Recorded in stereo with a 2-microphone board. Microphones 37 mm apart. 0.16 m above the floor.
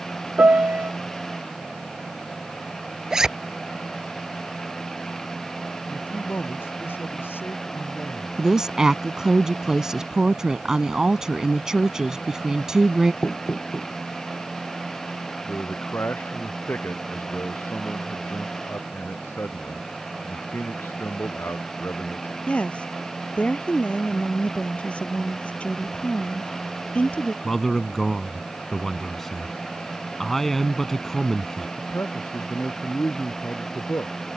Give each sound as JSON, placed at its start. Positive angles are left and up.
{"t": 0.4, "sound": "a piano", "side_deg": -50}
{"t": 3.1, "sound": "a zipper", "side_deg": -15}
{"t": 5.9, "sound": "a man speaking", "side_deg": 80}
{"t": 8.4, "sound": "a woman speaking", "side_deg": -15}
{"t": 13.2, "sound": "knocking", "side_deg": 40}
{"t": 15.5, "sound": "a man speaking", "side_deg": 75}
{"t": 22.5, "sound": "a woman speaking", "side_deg": 35}
{"t": 27.4, "sound": "a man speaking", "side_deg": 10}
{"t": 31.8, "sound": "a man speaking", "side_deg": 75}